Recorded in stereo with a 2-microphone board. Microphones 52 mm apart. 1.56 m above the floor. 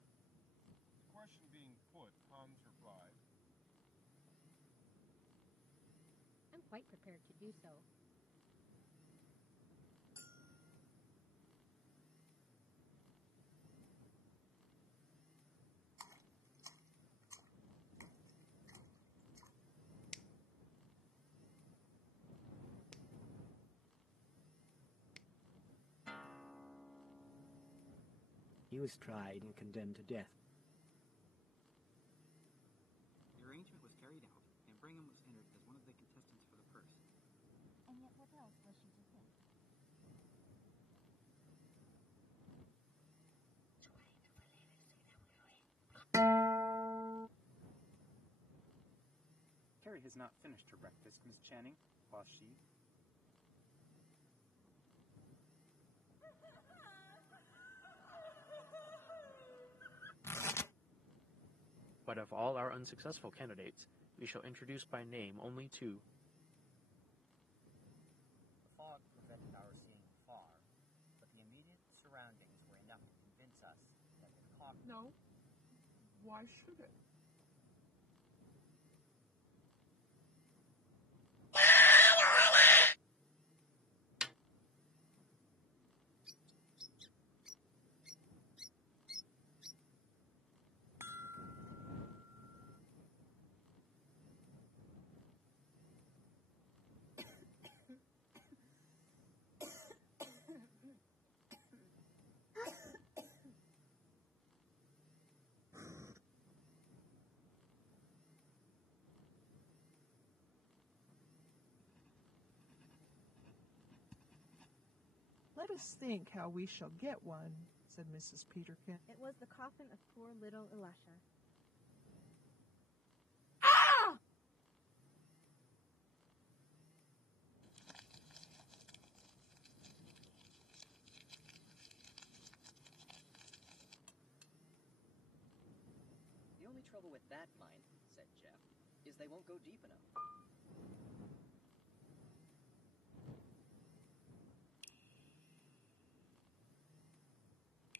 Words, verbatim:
The question being put, Hans replied, I'm quite prepared to do so. He was tried and condemned to death. The arrangement was carried out, and Brigham was entered as one of the contestants for the purse. And yet what else was she to think? Carrie has not finished her breakfast, Miss Channing, paused she. But of all our unsuccessful candidates, we shall introduce by name only two. The fog prevented our seeing far, but the immediate surroundings were enough to convince us that the cock... No. Why should it? Let us think how we shall get one, said Missus Peterkin. It was the coffin of poor little Elisha. Ah! The only trouble with that mine, said Jeff, is they won't go deep enough.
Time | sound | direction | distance
1.0 | a man speaking | 25° right (ahead or behind) | ?
6.5 | a woman speaking | 40° right (ahead or behind) | ?
10.2 | a bell | 60° right (ahead or behind) | ?
16.0 | a splash | 85° right | ?
20.1 | a finger snap | 15° left (ahead or behind) | ?
26.1 | a guitar | 5° left (ahead or behind) | ?
28.7 | a man speaking | centre (ahead or behind) | ?
33.4 | a man speaking | 35° left (ahead or behind) | ?
37.9 | a woman speaking | 15° right (ahead or behind) | ?
43.8 | whispering | 30° left (ahead or behind) | ?
46.1 | a guitar | 65° right (ahead or behind) | ?
49.8 | a man speaking | 50° right (ahead or behind) | ?
56.2 | laughter | 55° left (ahead or behind) | ?
60.2 | tearing paper | 60° left (ahead or behind) | ?
62.1 | a man speaking | 35° right (ahead or behind) | ?
68.7 | a man speaking | 60° right (ahead or behind) | ?
74.8 | a woman speaking | 65° right (ahead or behind) | ?
81.5 | a shout | 45° left (ahead or behind) | ?
84.2 | a snare drum | 15° right (ahead or behind) | ?
86.3 | a bird | 10° right (ahead or behind) | ?
91.0 | a chime | 60° right (ahead or behind) | ?
97.2 | a cough | 80° right | ?
102.5 | a gasp | 20° left (ahead or behind) | ?
105.7 | breathing | 75° right (ahead or behind) | ?
111.8 | writing | 20° left (ahead or behind) | ?
115.6 | a woman speaking | 55° right (ahead or behind) | ?
119.1 | a woman speaking | 55° left (ahead or behind) | ?
123.6 | a scream | 55° left (ahead or behind) | ?
127.6 | crumpling | 15° left (ahead or behind) | ?
134.1 | a buzzer | 25° right (ahead or behind) | ?
136.6 | a man speaking | 10° right (ahead or behind) | ?
140.2 | a piano | 10° right (ahead or behind) | ?
144.8 | dripping | 40° left (ahead or behind) | ?